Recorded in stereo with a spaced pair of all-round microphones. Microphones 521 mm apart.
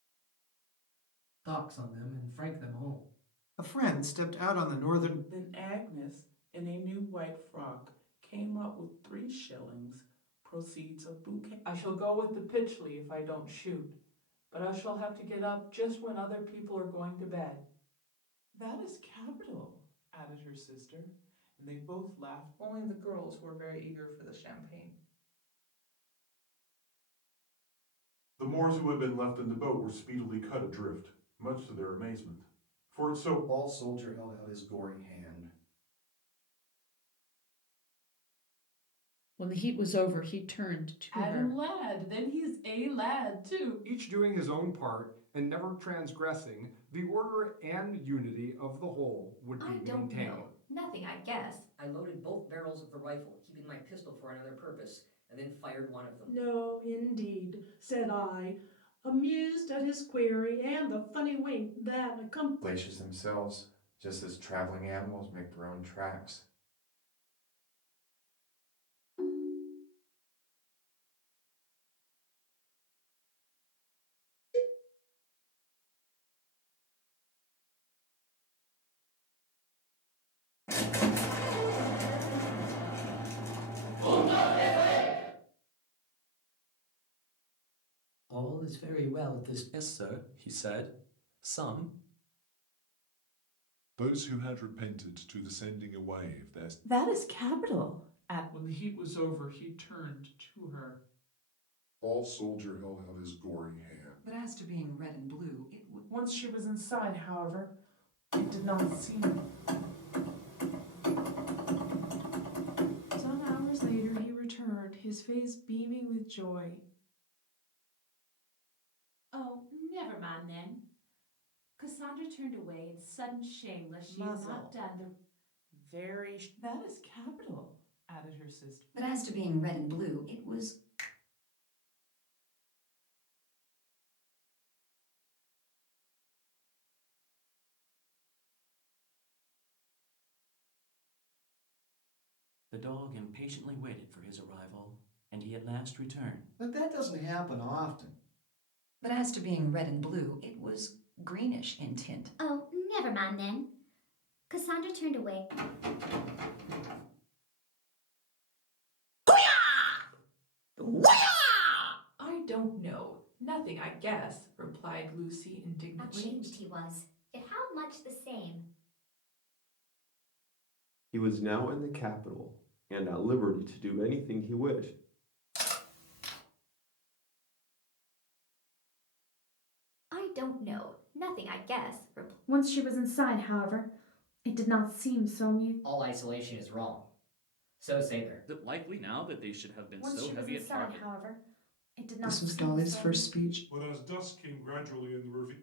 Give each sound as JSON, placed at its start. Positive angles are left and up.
{"t": 1.4, "sound": "a man speaking", "side_deg": -60, "distance_m": 2.5}
{"t": 3.6, "sound": "a man speaking", "side_deg": 40, "distance_m": 0.7}
{"t": 5.3, "sound": "a woman speaking", "side_deg": -45, "distance_m": 1.5}
{"t": 11.7, "sound": "a woman speaking", "side_deg": -30, "distance_m": 1.6}
{"t": 18.5, "sound": "a woman speaking", "side_deg": -40, "distance_m": 1.6}
{"t": 22.6, "sound": "a woman speaking", "side_deg": -70, "distance_m": 1.4}
{"t": 28.4, "sound": "a man speaking", "side_deg": -40, "distance_m": 2.5}
{"t": 33.5, "sound": "a man speaking", "side_deg": -70, "distance_m": 1.3}
{"t": 39.4, "sound": "a woman speaking", "side_deg": 15, "distance_m": 0.5}
{"t": 41.1, "sound": "a woman speaking", "side_deg": -45, "distance_m": 1.4}
{"t": 43.8, "sound": "a man speaking", "side_deg": -35, "distance_m": 0.7}
{"t": 49.6, "sound": "a woman speaking", "side_deg": 45, "distance_m": 0.9}
{"t": 51.8, "sound": "a man speaking", "side_deg": -30, "distance_m": 1.8}
{"t": 56.3, "sound": "a woman speaking", "side_deg": 15, "distance_m": 1.2}
{"t": 62.6, "sound": "a man speaking", "side_deg": -60, "distance_m": 1.7}
{"t": 69.2, "sound": "a ringtone", "side_deg": 0, "distance_m": 1.5}
{"t": 74.5, "sound": "a cowbell", "side_deg": 20, "distance_m": 1.4}
{"t": 80.7, "sound": "a squeak", "side_deg": 5, "distance_m": 0.6}
{"t": 84.0, "sound": "a shout", "side_deg": -40, "distance_m": 0.6}
{"t": 88.3, "sound": "a man speaking", "side_deg": 45, "distance_m": 1.1}
{"t": 89.7, "sound": "a man speaking", "side_deg": -70, "distance_m": 0.7}
{"t": 94.0, "sound": "a man speaking", "side_deg": -75, "distance_m": 0.7}
{"t": 96.8, "sound": "a woman speaking", "side_deg": -5, "distance_m": 0.9}
{"t": 98.5, "sound": "a woman speaking", "side_deg": 35, "distance_m": 1.2}
{"t": 102.0, "sound": "a man speaking", "side_deg": -50, "distance_m": 2.0}
{"t": 104.2, "sound": "a woman speaking", "side_deg": -80, "distance_m": 1.4}
{"t": 106.1, "sound": "a woman speaking", "side_deg": -65, "distance_m": 1.9}
{"t": 108.3, "sound": "keys jangling", "side_deg": 35, "distance_m": 1.1}
{"t": 113.2, "sound": "a woman speaking", "side_deg": 40, "distance_m": 0.7}
{"t": 119.3, "sound": "a woman speaking", "side_deg": -65, "distance_m": 2.5}
{"t": 124.1, "sound": "a woman speaking", "side_deg": -20, "distance_m": 0.6}
{"t": 126.6, "sound": "a woman speaking", "side_deg": 5, "distance_m": 1.4}
{"t": 128.9, "sound": "a woman speaking", "side_deg": -50, "distance_m": 1.9}
{"t": 131.0, "sound": "a finger snap", "side_deg": 70, "distance_m": 1.1}
{"t": 142.7, "sound": "a man speaking", "side_deg": -60, "distance_m": 0.7}
{"t": 146.6, "sound": "a man speaking", "side_deg": -55, "distance_m": 1.4}
{"t": 149.0, "sound": "a woman speaking", "side_deg": -65, "distance_m": 0.8}
{"t": 152.4, "sound": "a woman speaking", "side_deg": 20, "distance_m": 0.9}
{"t": 155.5, "sound": "a rattle", "side_deg": -70, "distance_m": 1.1}
{"t": 159.3, "sound": "a shout", "side_deg": -25, "distance_m": 0.5}
{"t": 162.2, "sound": "a woman speaking", "side_deg": -25, "distance_m": 1.3}
{"t": 166.0, "sound": "a woman speaking", "side_deg": -50, "distance_m": 2.5}
{"t": 171.1, "sound": "a man speaking", "side_deg": 5, "distance_m": 0.8}
{"t": 175.6, "sound": "cutlery clinking", "side_deg": 45, "distance_m": 1.1}
{"t": 180.1, "sound": "a woman speaking", "side_deg": -5, "distance_m": 0.9}
{"t": 182.5, "sound": "a woman speaking", "side_deg": 25, "distance_m": 0.7}
{"t": 185.8, "sound": "a man speaking", "side_deg": -35, "distance_m": 2.5}
{"t": 188.5, "sound": "a man speaking", "side_deg": -20, "distance_m": 0.5}
{"t": 190.0, "sound": "a woman speaking", "side_deg": -85, "distance_m": 1.2}
{"t": 192.2, "sound": "a woman speaking", "side_deg": 40, "distance_m": 0.9}
{"t": 193.7, "sound": "a man speaking", "side_deg": 45, "distance_m": 1.2}